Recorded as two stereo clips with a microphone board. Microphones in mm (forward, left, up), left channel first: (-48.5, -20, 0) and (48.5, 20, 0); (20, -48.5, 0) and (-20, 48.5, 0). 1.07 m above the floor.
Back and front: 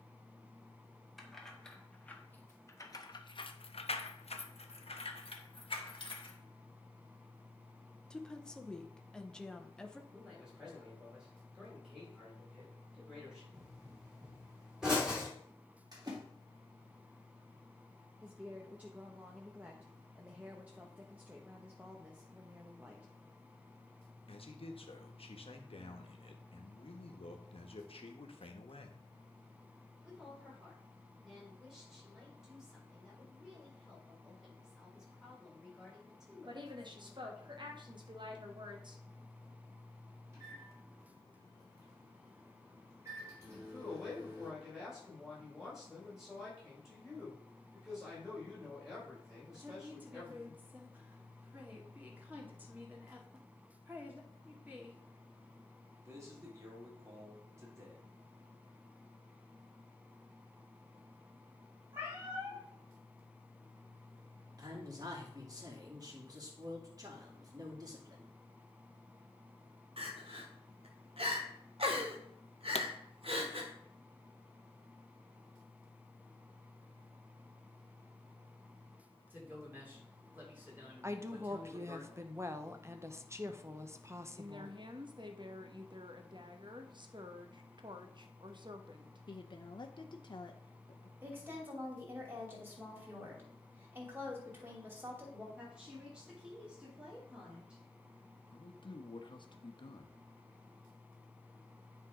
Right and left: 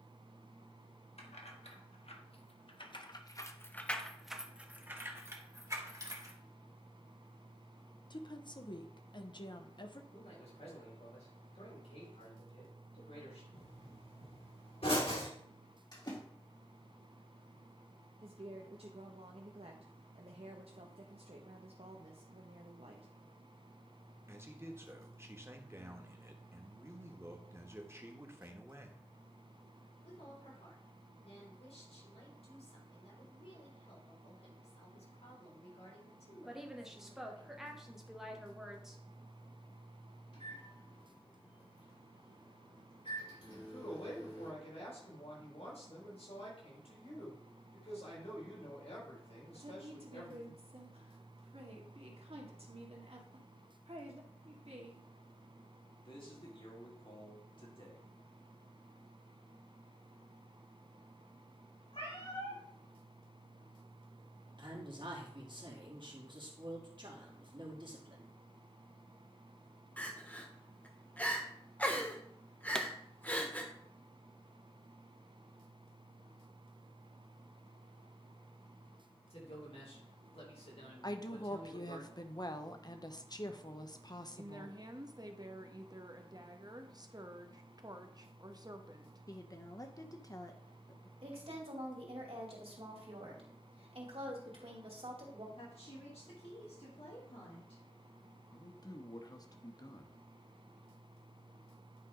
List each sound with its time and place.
1.2 s keys jangling: 70° right, 1.4 m; by 6.4 s 165° left, 1.6 m
8.1 s a woman speaking: 75° right, 0.8 m
10.1 s a man speaking: 60° right, 4.5 m
13.5 s a pop: 60° right, 4.5 m
15.9 s a splash: 25° right, 2.5 m
18.2 s a woman speaking: 100° left, 0.8 m
24.3 s a man speaking: straight behind, 1.2 m
30.0 s a woman speaking: 60° right, 4.5 m
36.5 s a woman speaking: 25° left, 1.0 m
40.3 s a microwave: 40° right, 3 m
43.5 s a man speaking: 65° right, 4.5 m
49.5 s a woman speaking: 95° left, 1.9 m
56.0 s a man speaking: 40° right, 3 m
61.9 s a cat meowing: 45° right, 3 m
64.6 s a man speaking: 75° left, 2 m
70.0 s crying: 5° left, 1.4 m
72.8 s a pop: 150° right, 0.6 m
79.3 s a man speaking: 50° right, 3 m
81.0 s a woman speaking: 35° right, 0.8 m
84.4 s a woman speaking: 65° left, 1.0 m
89.3 s a woman speaking: 120° right, 0.6 m
91.2 s a woman speaking: 90° left, 2.5 m
95.6 s a woman speaking: 55° right, 3 m
98.5 s a man speaking: 120° right, 0.9 m